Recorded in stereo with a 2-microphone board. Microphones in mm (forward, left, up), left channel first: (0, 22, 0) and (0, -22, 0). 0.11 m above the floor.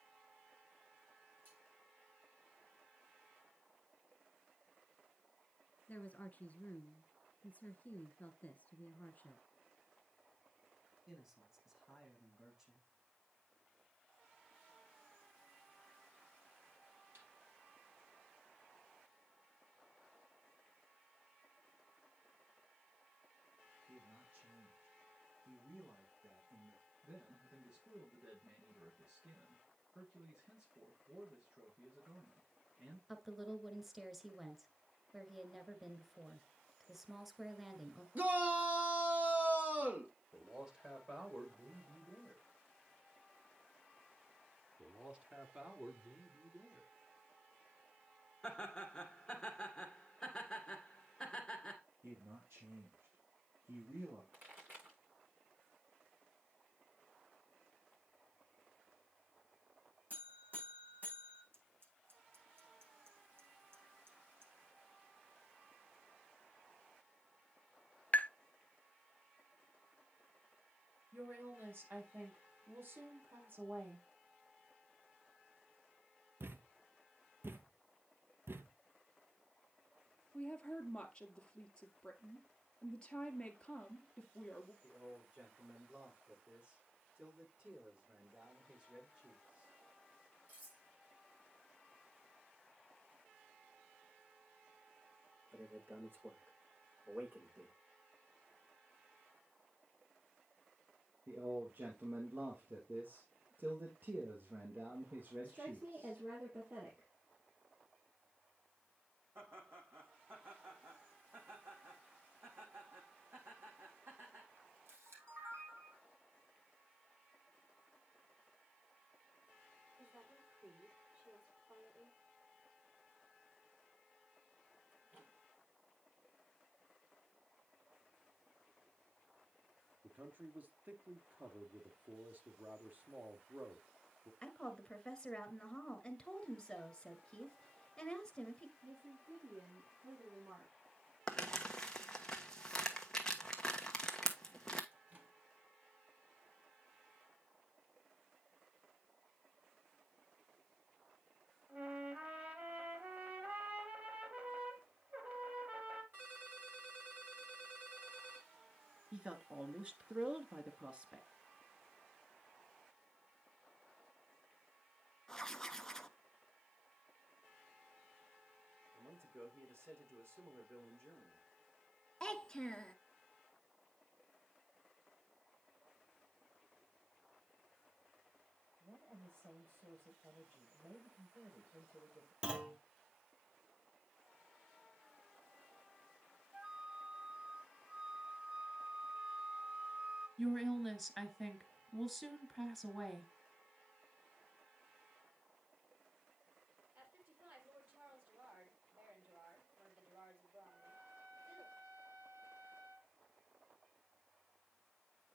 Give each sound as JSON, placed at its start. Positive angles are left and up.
{"t": 1.4, "sound": "cutlery clinking", "side_deg": -55, "distance_m": 5.5}
{"t": 5.9, "sound": "a woman speaking", "side_deg": 40, "distance_m": 1.5}
{"t": 11.1, "sound": "a man speaking", "side_deg": -10, "distance_m": 4.0}
{"t": 17.1, "sound": "a snare drum", "side_deg": -65, "distance_m": 2.5}
{"t": 23.9, "sound": "a man speaking", "side_deg": -40, "distance_m": 5.5}
{"t": 27.0, "sound": "a man speaking", "side_deg": -20, "distance_m": 6.0}
{"t": 33.1, "sound": "a woman speaking", "side_deg": -5, "distance_m": 1.3}
{"t": 38.1, "sound": "a shout", "side_deg": -40, "distance_m": 1.8}
{"t": 40.3, "sound": "a man speaking", "side_deg": -20, "distance_m": 4.5}
{"t": 44.8, "sound": "a man speaking", "side_deg": -25, "distance_m": 1.8}
{"t": 48.4, "sound": "laughter", "side_deg": 15, "distance_m": 1.7}
{"t": 52.0, "sound": "a man speaking", "side_deg": -65, "distance_m": 3.0}
{"t": 54.3, "sound": "a pop", "side_deg": -50, "distance_m": 8.0}
{"t": 60.1, "sound": "a buzzer", "side_deg": -45, "distance_m": 6.0}
{"t": 61.5, "sound": "scissors", "side_deg": -55, "distance_m": 6.5}
{"t": 68.1, "sound": "tapping", "side_deg": 35, "distance_m": 0.5}
{"t": 71.1, "sound": "a woman speaking", "side_deg": -50, "distance_m": 4.5}
{"t": 76.4, "sound": "a thud", "side_deg": -65, "distance_m": 0.6}
{"t": 80.3, "sound": "a woman speaking", "side_deg": 20, "distance_m": 1.8}
{"t": 84.8, "sound": "a man speaking", "side_deg": -30, "distance_m": 5.5}
{"t": 90.5, "sound": "cutlery clinking", "side_deg": -40, "distance_m": 5.0}
{"t": 95.5, "sound": "a man speaking", "side_deg": -50, "distance_m": 7.5}
{"t": 101.3, "sound": "a man speaking", "side_deg": -50, "distance_m": 1.9}
{"t": 105.4, "sound": "a woman speaking", "side_deg": -40, "distance_m": 3.0}
{"t": 109.3, "sound": "laughter", "side_deg": -60, "distance_m": 4.5}
{"t": 114.6, "sound": "a camera shutter", "side_deg": -65, "distance_m": 3.5}
{"t": 120.0, "sound": "a woman speaking", "side_deg": -35, "distance_m": 7.5}
{"t": 124.9, "sound": "a microwave", "side_deg": -50, "distance_m": 7.0}
{"t": 130.0, "sound": "a man speaking", "side_deg": -45, "distance_m": 1.5}
{"t": 134.4, "sound": "a woman speaking", "side_deg": 15, "distance_m": 1.2}
{"t": 138.8, "sound": "a woman speaking", "side_deg": -50, "distance_m": 3.5}
{"t": 141.3, "sound": "crumpling", "side_deg": 15, "distance_m": 1.1}
{"t": 144.9, "sound": "a microwave", "side_deg": -45, "distance_m": 1.7}
{"t": 151.7, "sound": "a trumpet", "side_deg": -40, "distance_m": 2.0}
{"t": 156.1, "sound": "a ringtone", "side_deg": -50, "distance_m": 6.0}
{"t": 159.1, "sound": "a woman speaking", "side_deg": -25, "distance_m": 1.1}
{"t": 165.3, "sound": "writing", "side_deg": 15, "distance_m": 0.6}
{"t": 168.9, "sound": "a man speaking", "side_deg": -60, "distance_m": 5.0}
{"t": 172.2, "sound": "a child speaking", "side_deg": 20, "distance_m": 0.7}
{"t": 178.8, "sound": "a woman speaking", "side_deg": -55, "distance_m": 6.5}
{"t": 182.4, "sound": "a clunk", "side_deg": -20, "distance_m": 1.2}
{"t": 186.5, "sound": "a flute", "side_deg": -25, "distance_m": 0.8}
{"t": 190.4, "sound": "a woman speaking", "side_deg": 0, "distance_m": 1.4}
{"t": 196.9, "sound": "a woman speaking", "side_deg": -55, "distance_m": 3.5}
{"t": 200.7, "sound": "a trumpet", "side_deg": -70, "distance_m": 3.0}